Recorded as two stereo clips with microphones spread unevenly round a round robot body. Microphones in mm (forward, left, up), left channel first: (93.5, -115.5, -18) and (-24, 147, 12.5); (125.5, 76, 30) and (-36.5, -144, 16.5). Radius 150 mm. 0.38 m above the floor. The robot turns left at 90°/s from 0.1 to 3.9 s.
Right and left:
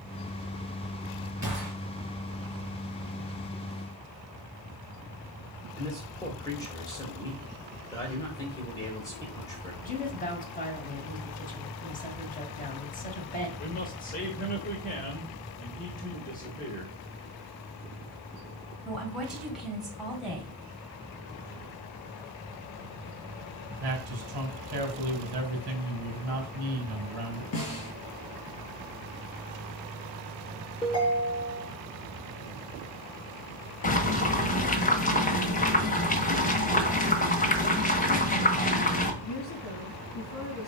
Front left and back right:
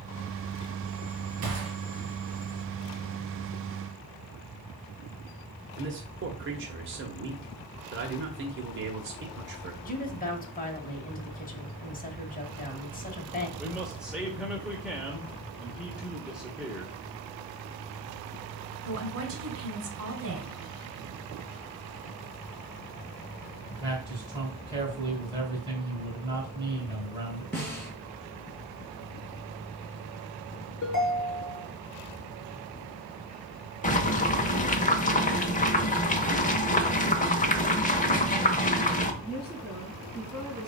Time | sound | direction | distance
1.4 | a gunshot | 165° right | 4 m
5.8 | a man speaking | 135° right | 1.4 m
9.8 | a woman speaking | 5° right | 2 m
13.6 | a man speaking | 45° right | 1.6 m
18.9 | a woman speaking | 155° right | 2.5 m
23.7 | a man speaking | 160° left | 3 m
27.5 | a snare drum | 30° right | 4 m
30.8 | a ringtone | 10° left | 1.8 m
33.8 | boiling | 10° right | 1.4 m
39.2 | a woman speaking | 25° right | 4.5 m